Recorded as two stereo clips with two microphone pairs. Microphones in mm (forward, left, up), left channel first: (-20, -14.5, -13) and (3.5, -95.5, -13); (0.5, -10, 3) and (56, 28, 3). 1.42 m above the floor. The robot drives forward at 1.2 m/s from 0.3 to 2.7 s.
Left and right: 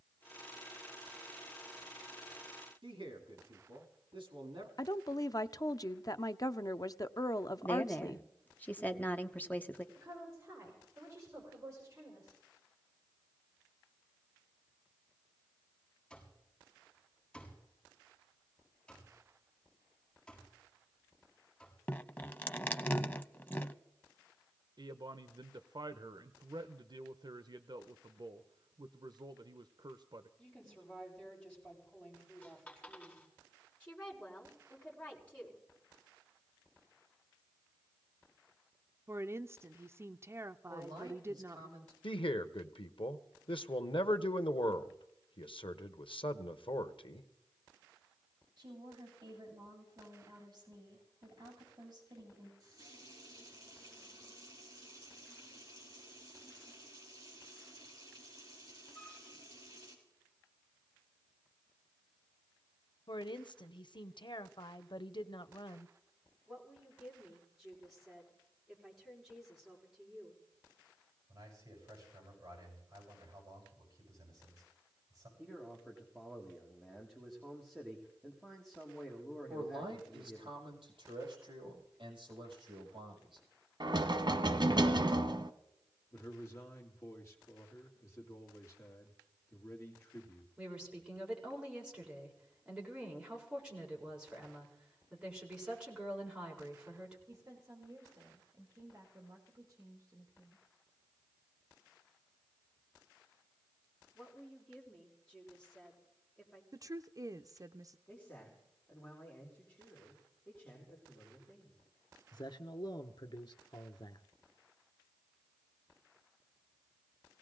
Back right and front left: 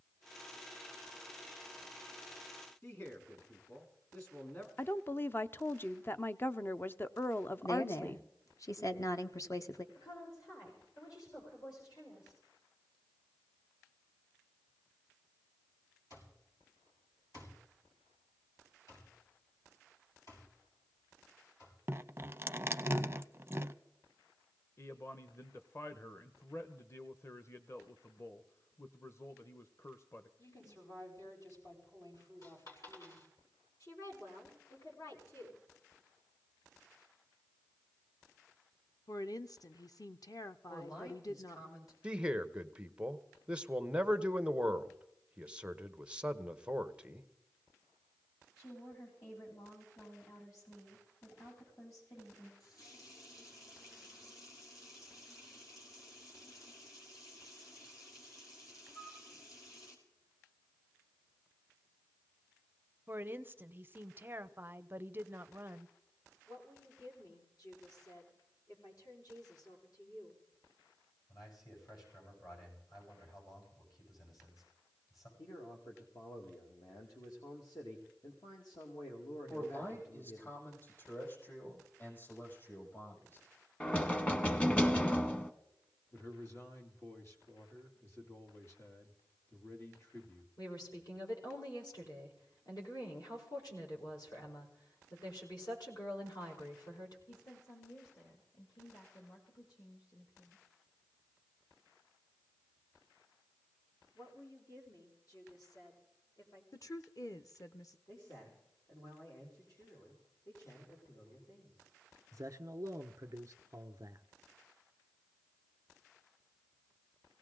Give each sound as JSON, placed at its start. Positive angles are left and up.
{"t": 2.8, "sound": "a man speaking", "azimuth_deg": -95, "distance_m": 3.0}
{"t": 4.8, "sound": "a woman speaking", "azimuth_deg": 160, "distance_m": 0.5}
{"t": 7.6, "sound": "a woman speaking", "azimuth_deg": 180, "distance_m": 1.0}
{"t": 9.9, "sound": "a woman speaking", "azimuth_deg": -130, "distance_m": 5.0}
{"t": 16.1, "sound": "an alarm clock", "azimuth_deg": -175, "distance_m": 7.0}
{"t": 21.9, "sound": "dripping", "azimuth_deg": 50, "distance_m": 0.6}
{"t": 24.8, "sound": "a man speaking", "azimuth_deg": -100, "distance_m": 0.7}
{"t": 30.4, "sound": "a woman speaking", "azimuth_deg": -175, "distance_m": 8.0}
{"t": 32.4, "sound": "a dropped coin", "azimuth_deg": 180, "distance_m": 5.0}
{"t": 33.8, "sound": "a woman speaking", "azimuth_deg": 180, "distance_m": 4.5}
{"t": 39.1, "sound": "a woman speaking", "azimuth_deg": -125, "distance_m": 0.6}
{"t": 40.7, "sound": "a man speaking", "azimuth_deg": -115, "distance_m": 3.0}
{"t": 42.0, "sound": "a man speaking", "azimuth_deg": 110, "distance_m": 0.9}
{"t": 48.6, "sound": "a woman speaking", "azimuth_deg": -110, "distance_m": 8.5}
{"t": 52.6, "sound": "a running tap", "azimuth_deg": -120, "distance_m": 4.5}
{"t": 59.0, "sound": "a flute", "azimuth_deg": 180, "distance_m": 5.5}
{"t": 63.1, "sound": "a woman speaking", "azimuth_deg": 90, "distance_m": 0.7}
{"t": 66.5, "sound": "a woman speaking", "azimuth_deg": -160, "distance_m": 5.0}
{"t": 71.3, "sound": "a man speaking", "azimuth_deg": -125, "distance_m": 9.5}
{"t": 75.4, "sound": "a man speaking", "azimuth_deg": -165, "distance_m": 1.8}
{"t": 79.5, "sound": "a man speaking", "azimuth_deg": -90, "distance_m": 7.0}
{"t": 83.8, "sound": "knocking", "azimuth_deg": -75, "distance_m": 1.1}
{"t": 86.1, "sound": "a man speaking", "azimuth_deg": 165, "distance_m": 2.5}
{"t": 90.6, "sound": "a woman speaking", "azimuth_deg": -150, "distance_m": 4.5}
{"t": 97.3, "sound": "a woman speaking", "azimuth_deg": -125, "distance_m": 2.5}
{"t": 104.2, "sound": "a woman speaking", "azimuth_deg": -170, "distance_m": 3.5}
{"t": 106.7, "sound": "a woman speaking", "azimuth_deg": -115, "distance_m": 0.6}
{"t": 108.1, "sound": "a man speaking", "azimuth_deg": 180, "distance_m": 3.5}
{"t": 112.3, "sound": "a man speaking", "azimuth_deg": 80, "distance_m": 1.3}